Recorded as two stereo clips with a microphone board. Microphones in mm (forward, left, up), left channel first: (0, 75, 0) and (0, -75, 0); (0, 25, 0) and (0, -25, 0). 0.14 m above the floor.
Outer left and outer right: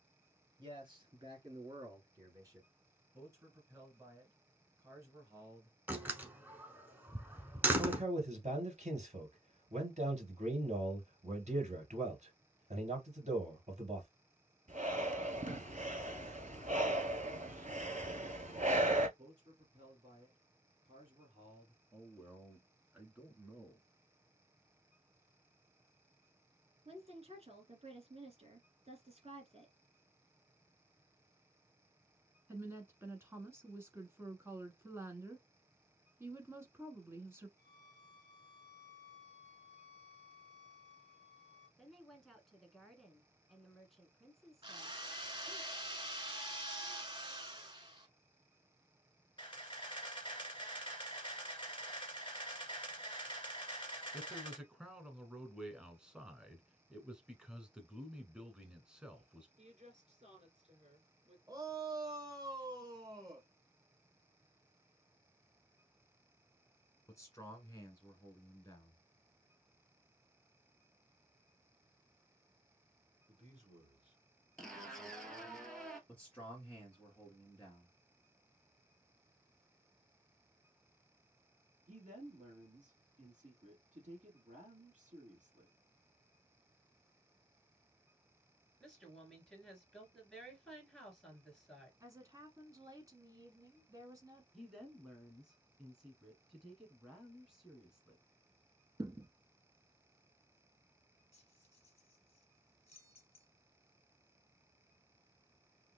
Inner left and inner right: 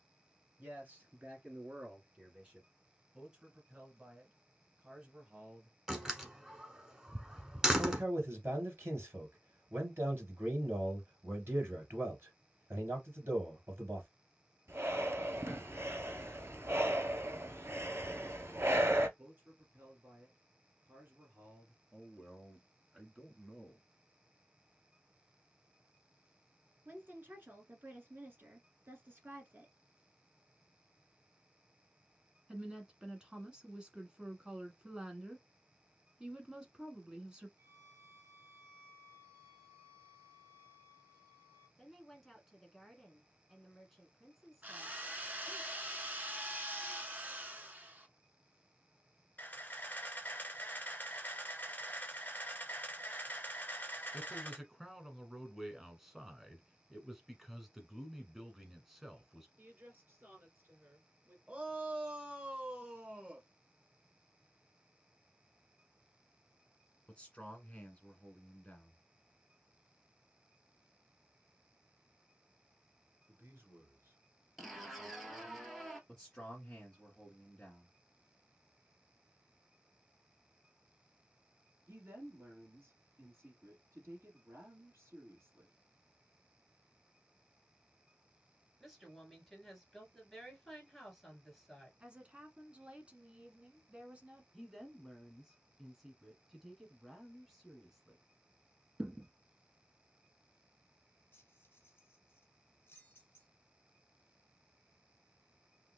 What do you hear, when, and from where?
0.6 s a man speaking: 35° right (ahead or behind), 2 m; by 2.7 s 25° right (ahead or behind), 1.8 m
3.1 s a man speaking: 20° right (ahead or behind), 1.7 m
5.9 s a door slam: 15° right (ahead or behind), 1.0 m
7.8 s a man speaking: 55° right (ahead or behind), 2.5 m
14.7 s breathing: 60° right (ahead or behind), 0.9 m
19.2 s a man speaking: 35° right (ahead or behind), 1.9 m
21.9 s a man speaking: 10° right (ahead or behind), 1.6 m
26.9 s a woman speaking: 45° right (ahead or behind), 1.7 m
32.5 s a woman speaking: 15° right (ahead or behind), 1.1 m
37.6 s a violin: 65° right (ahead or behind), 1.9 m
41.8 s a woman speaking: centre (ahead or behind), 1.1 m
44.6 s a drill: 35° right (ahead or behind), 1.1 m
49.4 s a camera shutter: 35° left (ahead or behind), 1.5 m
54.1 s a man speaking: 5° right (ahead or behind), 1.2 m
59.6 s a woman speaking: 50° right (ahead or behind), 2.5 m
61.5 s a shout: 25° right (ahead or behind), 1.5 m
67.1 s a man speaking: 25° left (ahead or behind), 1.3 m
73.3 s a man speaking: 50° right (ahead or behind), 1.9 m
74.6 s a zipper: 5° left (ahead or behind), 1.5 m
76.1 s a man speaking: 10° left (ahead or behind), 1.9 m
81.9 s a woman speaking: 55° right (ahead or behind), 1.8 m
88.8 s a woman speaking: 5° left (ahead or behind), 2.5 m
92.0 s a woman speaking: 25° right (ahead or behind), 1.1 m
94.5 s a woman speaking: 5° right (ahead or behind), 1.5 m
99.0 s a thud: 25° right (ahead or behind), 0.6 m
101.3 s keys jangling: 45° left (ahead or behind), 1.8 m